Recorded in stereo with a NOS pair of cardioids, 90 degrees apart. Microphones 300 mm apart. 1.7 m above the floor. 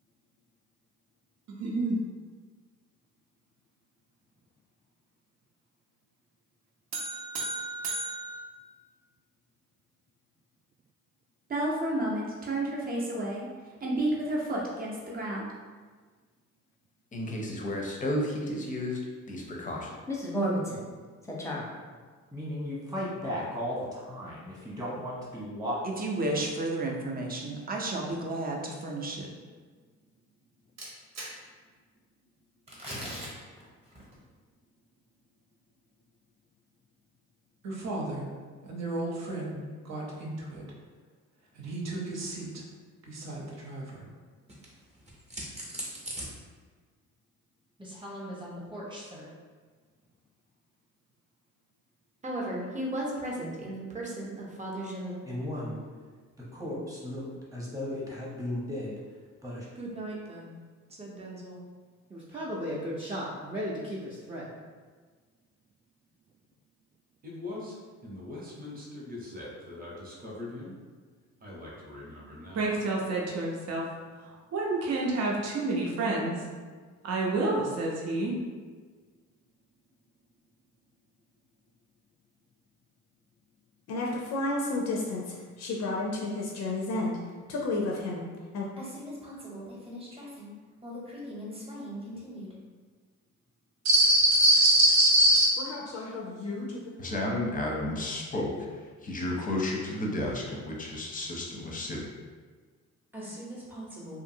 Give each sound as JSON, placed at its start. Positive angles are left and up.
{"t": 1.5, "sound": "a giggle", "azimuth_deg": -65, "distance_m": 0.6}
{"t": 6.9, "sound": "a buzzer", "azimuth_deg": -65, "distance_m": 0.6}
{"t": 11.5, "sound": "a woman speaking", "azimuth_deg": -30, "distance_m": 0.6}
{"t": 17.1, "sound": "a man speaking", "azimuth_deg": 25, "distance_m": 0.6}
{"t": 20.1, "sound": "a woman speaking", "azimuth_deg": 10, "distance_m": 0.7}
{"t": 22.3, "sound": "a man speaking", "azimuth_deg": -10, "distance_m": 1.1}
{"t": 25.8, "sound": "a woman speaking", "azimuth_deg": -30, "distance_m": 0.5}
{"t": 30.8, "sound": "a camera shutter", "azimuth_deg": -65, "distance_m": 0.9}
{"t": 32.7, "sound": "tearing paper", "azimuth_deg": -20, "distance_m": 0.9}
{"t": 37.6, "sound": "a woman speaking", "azimuth_deg": -60, "distance_m": 0.9}
{"t": 44.5, "sound": "tearing paper", "azimuth_deg": -20, "distance_m": 0.7}
{"t": 47.8, "sound": "a woman speaking", "azimuth_deg": -15, "distance_m": 1.0}
{"t": 52.2, "sound": "a woman speaking", "azimuth_deg": -25, "distance_m": 0.7}
{"t": 55.2, "sound": "a man speaking", "azimuth_deg": -10, "distance_m": 0.9}
{"t": 59.8, "sound": "a woman speaking", "azimuth_deg": -20, "distance_m": 0.6}
{"t": 62.1, "sound": "a man speaking", "azimuth_deg": -20, "distance_m": 0.5}
{"t": 67.2, "sound": "a man speaking", "azimuth_deg": -30, "distance_m": 0.9}
{"t": 72.5, "sound": "a woman speaking", "azimuth_deg": -60, "distance_m": 0.6}
{"t": 83.9, "sound": "a woman speaking", "azimuth_deg": 60, "distance_m": 0.5}
{"t": 88.8, "sound": "a woman speaking", "azimuth_deg": -20, "distance_m": 0.9}
{"t": 93.8, "sound": "a bell", "azimuth_deg": -65, "distance_m": 0.8}
{"t": 95.6, "sound": "a woman speaking", "azimuth_deg": 65, "distance_m": 0.5}
{"t": 97.0, "sound": "a man speaking", "azimuth_deg": 25, "distance_m": 0.6}
{"t": 103.1, "sound": "a woman speaking", "azimuth_deg": -5, "distance_m": 0.7}